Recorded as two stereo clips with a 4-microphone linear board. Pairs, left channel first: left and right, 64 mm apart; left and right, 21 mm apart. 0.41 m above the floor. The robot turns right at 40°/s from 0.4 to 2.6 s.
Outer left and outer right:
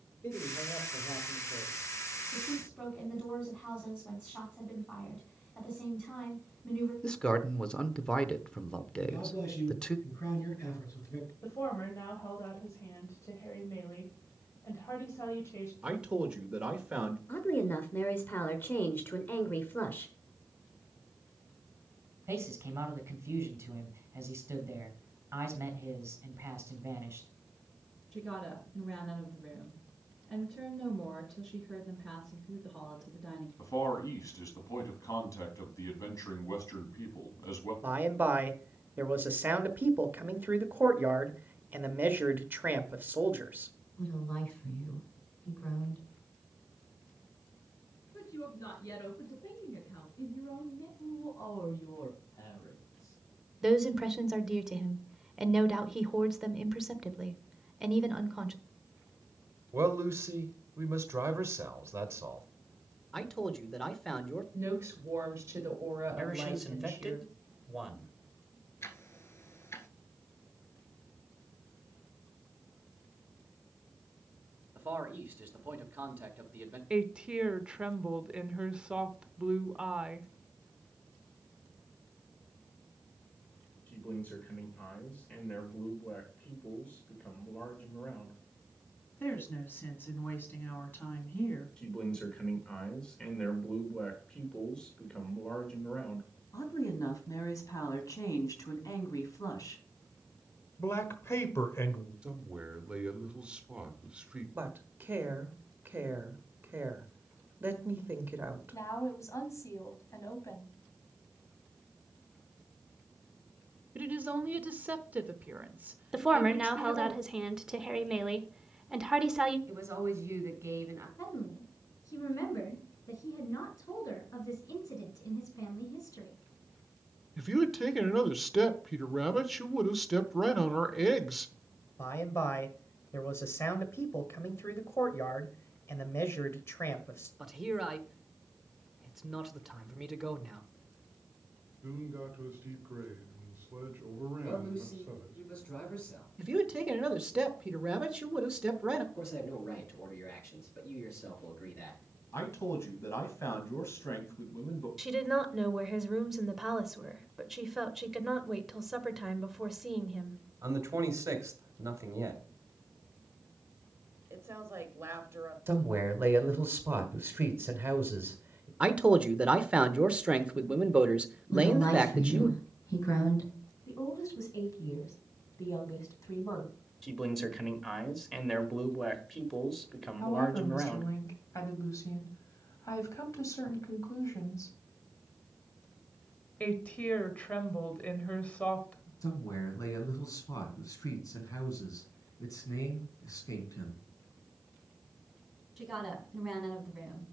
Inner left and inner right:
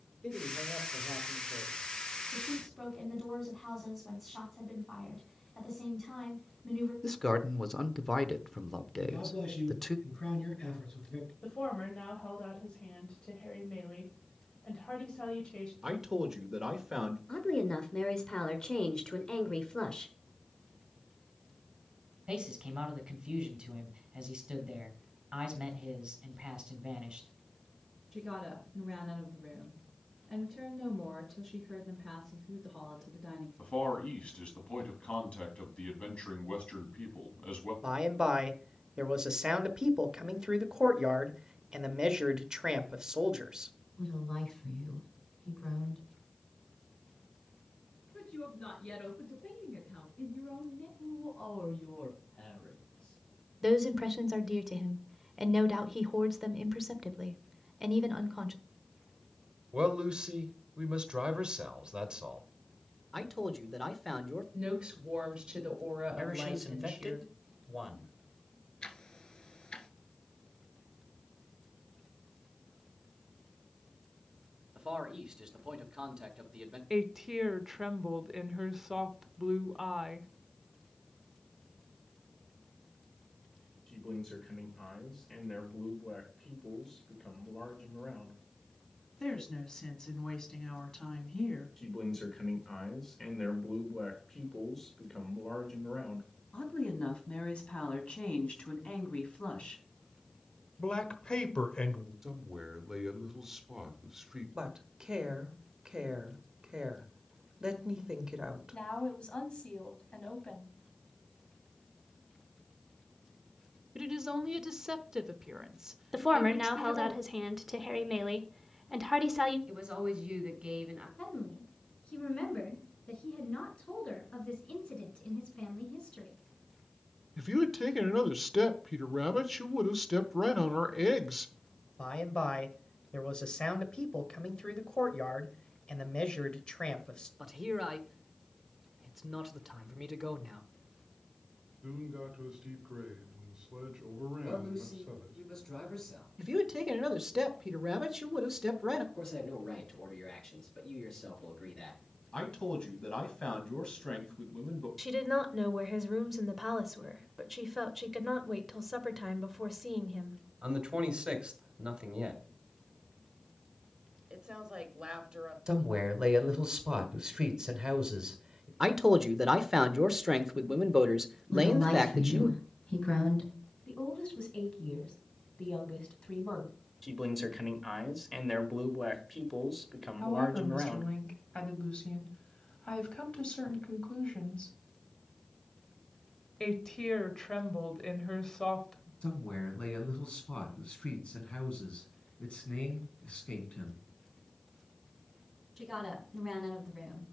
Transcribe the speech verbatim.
Biddy hung up the hacking code. The sheets broke in the doors of houses whence shots had been fired. At the same time, maneuver... This garden was undivided from Loveday. God bless you, the two... and crown your efforts with victory. The former now held out his hand to Harry Maylie, and hearty salutation. I told you that I found... Oddly enough, Mary's pallor changed to an angry flush. Faces came out of the confusion to him as he stood there. Eyes met his and passed and vanished. She got up and ran out of the room, and returned no more till she heard them passing through the hall to the dining room. The Far East is the point of contact of the adventuring Western people, as well. By and by, there was a sound of people coming through the courtyard, and the measured tramp of soldiers. Little life for you, he groaned. But you have not yet opened a banking account in your own name. Who are your parents? Those impressions are dear to him, and no doubt he hoards them imperceptibly, and even unconsciously. Well, Lucy, we must drive ourselves, that's all. I told you that I found your... Noakes warmed to the aura of life and infected? Cheer. One. The Far East is the point of contact of the advent... A tear trembled in her soft blue eye. She blinks her coming eyes, and their blue-black pupils become large and round. There's no sense in wasting our time here. She blinks her cunning eyes, and their blue-black pupils become large and round. Oddly enough, Mary's pallor changed to an angry flush. Black paper, and somewhere lay a little spot of street. But care, care, care. Let me think it out. Now it was unsealed and open. But it is only a deceptive appearance. The former now held out his hand to Harry Maylie, and hearty salutation. It was always you that gave an... Suddenly, he remembered that he had not told her of this incident in his family history. If you had taken another step, Peter Rabbit, you would have stepped right on our eggs. By and by, there was a sound of people coming through the courtyard, and the measured tramp of... But here I... It's not the time for me to go now. Soon got to a steep grade, and the sledge overran. Well, Lucy, we must drive ourselves. If you had taken another step, Peter Rabbit, you would have stepped right up. Of course, I have no right to order your actions, but you yourself will agree that. I told you that I found your strength with women books. She did not know where his rooms in the palace were, but she felt she could not wait till supper time before seeing him. On the twenty-sixth, nothing yet. It sounds like laughter up... Somewhere lay a little spot of streets and houses. I told you that I found your strength with women voters, laying the fact that you... He groaned. The oldest was eight years, the youngest three months. She blinks her cunning eyes, and their blue-black pupils become However, large and round. Mister Link, added Lucian, I have come to certain conclusions. A tear trembled in her soft... Somewhere lay a little spot of streets and houses. Its name escaped him. She got up and ran out of the room.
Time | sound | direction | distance
0.2 | a man speaking | 35° left | 6.5 m
2.3 | a woman speaking | 35° left (ahead or behind) | 2.5 m
7.0 | a man speaking | 15° left (ahead or behind) | 0.7 m
9.0 | a man speaking | 55° left (ahead or behind) | 6.5 m
11.4 | a woman speaking | 50° left (ahead or behind) | 2 m
15.8 | a man speaking | 15° right (ahead or behind) | 0.9 m
17.3 | a woman speaking | 35° left (ahead or behind) | 1.0 m
22.3 | a man speaking | 45° right (ahead or behind) | 2.5 m
28.1 | a woman speaking | 5° left (ahead or behind) | 4.5 m
33.6 | a man speaking | 70° left (ahead or behind) | 3 m
37.8 | a man speaking | 35° right (ahead or behind) | 1.0 m
44.0 | a woman speaking | 30° left (ahead or behind) | 4.5 m
48.1 | a woman speaking | 55° left (ahead or behind) | 4.5 m
51.0 | a man speaking | 60° left (ahead or behind) | 2.5 m
53.6 | a woman speaking | 10° right (ahead or behind) | 1.0 m
59.7 | a man speaking | 50° right (ahead or behind) | 1.3 m
63.1 | a man speaking | 5° left (ahead or behind) | 0.9 m
64.5 | a woman speaking | 45° right (ahead or behind) | 1.9 m
66.2 | a man speaking | centre (ahead or behind) | 2 m
68.8 | ticking | 45° left (ahead or behind) | 1.1 m
74.8 | a man speaking | 30° right (ahead or behind) | 1.4 m
76.9 | a woman speaking | 15° right (ahead or behind) | 0.8 m
83.9 | a man speaking | 25° left (ahead or behind) | 1.7 m
89.2 | a woman speaking | 35° left (ahead or behind) | 2.5 m
91.8 | a man speaking | 15° left (ahead or behind) | 1.6 m
96.5 | a woman speaking | 70° left (ahead or behind) | 3 m
100.8 | a man speaking | 50° left (ahead or behind) | 1.1 m
102.2 | a man speaking | 20° right (ahead or behind) | 1.4 m
104.5 | a woman speaking | 35° right (ahead or behind) | 1.5 m
108.7 | a woman speaking | 60° left (ahead or behind) | 2.5 m
114.0 | a woman speaking | 30° right (ahead or behind) | 0.9 m
116.1 | a woman speaking | 10° right (ahead or behind) | 0.9 m
119.7 | a woman speaking | 50° right (ahead or behind) | 2.5 m
121.2 | a woman speaking | 70° left (ahead or behind) | 4 m
127.4 | a man speaking | centre (ahead or behind) | 0.9 m
132.0 | a man speaking | 45° left (ahead or behind) | 1.3 m
137.4 | a man speaking | 5° right (ahead or behind) | 1.1 m
141.8 | a man speaking | 30° right (ahead or behind) | 1.8 m
144.4 | a man speaking | 25° left (ahead or behind) | 6 m
146.4 | a man speaking | 15° right (ahead or behind) | 1.0 m
149.1 | a man speaking | 45° left (ahead or behind) | 5 m
152.3 | a man speaking | 50° left (ahead or behind) | 2.5 m
155.0 | a woman speaking | 5° right (ahead or behind) | 1.2 m
160.6 | a man speaking | 55° right (ahead or behind) | 1.7 m
164.3 | a woman speaking | 45° right (ahead or behind) | 1.7 m
165.7 | a man speaking | 40° right (ahead or behind) | 1.5 m
168.8 | a man speaking | 20° right (ahead or behind) | 0.8 m
171.5 | a woman speaking | 65° left (ahead or behind) | 5.5 m
173.9 | a woman speaking | 60° left (ahead or behind) | 3 m
177.0 | a man speaking | 5° left (ahead or behind) | 1.6 m
180.2 | a woman speaking | 60° left (ahead or behind) | 2.5 m
186.6 | a woman speaking | 25° left (ahead or behind) | 1.4 m
189.2 | a man speaking | 75° left (ahead or behind) | 3 m
195.8 | a woman speaking | 5° right (ahead or behind) | 3.5 m